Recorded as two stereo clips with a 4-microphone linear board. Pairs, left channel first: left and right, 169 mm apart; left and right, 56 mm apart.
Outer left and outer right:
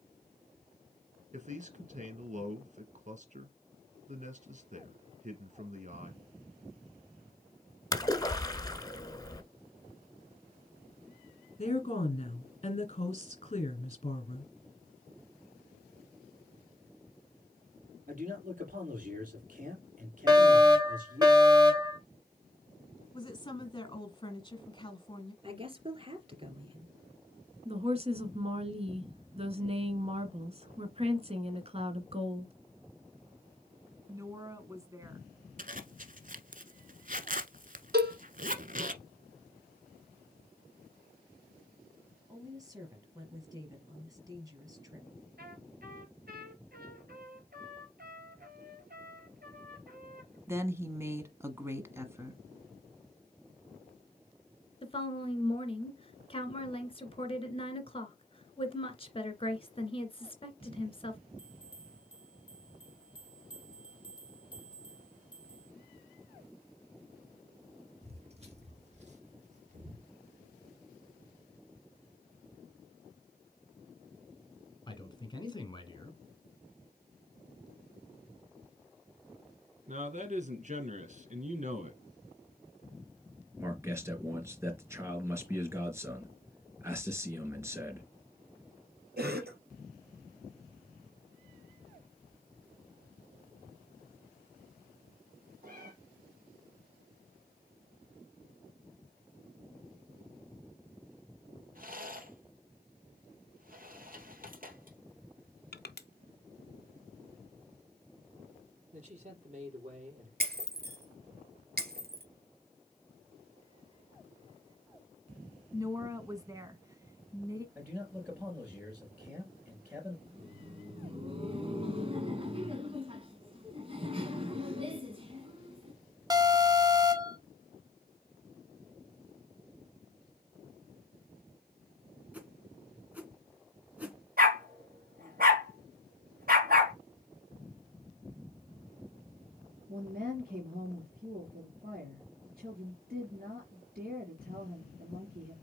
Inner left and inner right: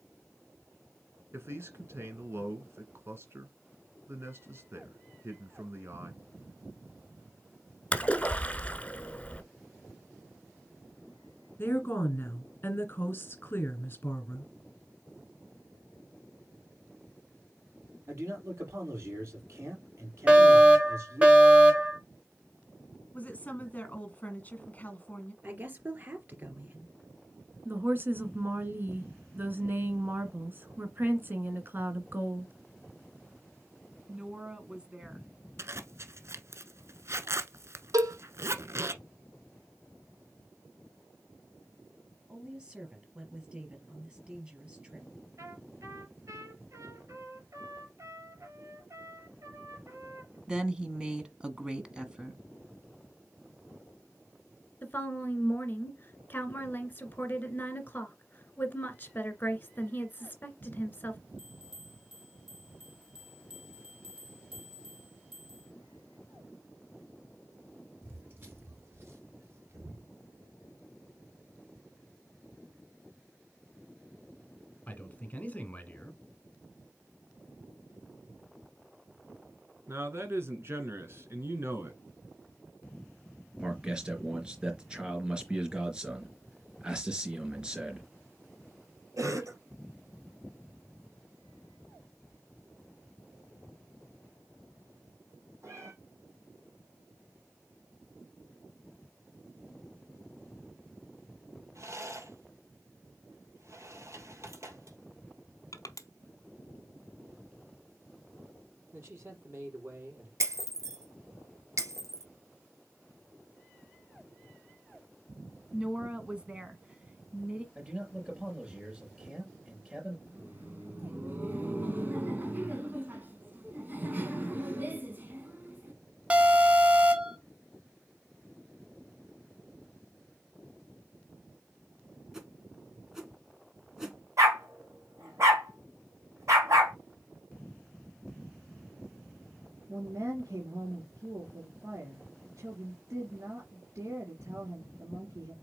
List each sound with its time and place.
1.3 s a man speaking: 50° right (ahead or behind), 1.9 m
7.9 s a splash: 25° left (ahead or behind), 0.9 m
11.6 s a woman speaking: 40° left (ahead or behind), 2.5 m
18.1 s a man speaking: 50° right (ahead or behind), 5 m
20.3 s a fire alarm: 25° right (ahead or behind), 3 m
23.1 s a woman speaking: 30° left (ahead or behind), 1.6 m
25.4 s a woman speaking: 35° right (ahead or behind), 3 m
27.6 s a woman speaking: 35° right (ahead or behind), 1.7 m
34.1 s a woman speaking: 20° right (ahead or behind), 1.4 m
35.6 s a zipper: 55° right (ahead or behind), 1.0 m
37.9 s a cowbell: 70° right (ahead or behind), 1.5 m
42.3 s a woman speaking: 20° right (ahead or behind), 3.5 m
45.4 s a trumpet: 65° right (ahead or behind), 3 m
50.5 s a woman speaking: 15° right (ahead or behind), 1.2 m
54.8 s a woman speaking: 35° left (ahead or behind), 1.9 m
61.4 s a bell: 10° right (ahead or behind), 3 m
68.0 s footsteps: 35° right (ahead or behind), 4.5 m; by 70.1 s 50° right (ahead or behind), 4 m
74.9 s a man speaking: 25° left (ahead or behind), 1.8 m
79.9 s a man speaking: 45° right (ahead or behind), 2.0 m
83.6 s a man speaking: 15° right (ahead or behind), 3 m
89.2 s a cough: 70° right (ahead or behind), 3 m
95.6 s a cat meowing: 55° right (ahead or behind), 4 m
101.8 s a rattle: 55° right (ahead or behind), 2.5 m
105.7 s crushing: 80° left, 0.6 m
108.9 s a man speaking: 45° right (ahead or behind), 4.5 m
110.4 s breaking glass: 65° right (ahead or behind), 1.9 m
115.7 s a woman speaking: 20° right (ahead or behind), 1.4 m
117.8 s a man speaking: 10° right (ahead or behind), 3.5 m
120.3 s laughter: 35° right (ahead or behind), 1.5 m
126.3 s an alarm: 25° right (ahead or behind), 1.1 m
132.3 s a whoosh: 10° right (ahead or behind), 2 m
134.4 s a dog barking: 60° right (ahead or behind), 4 m
139.9 s a woman speaking: 60° right (ahead or behind), 3.5 m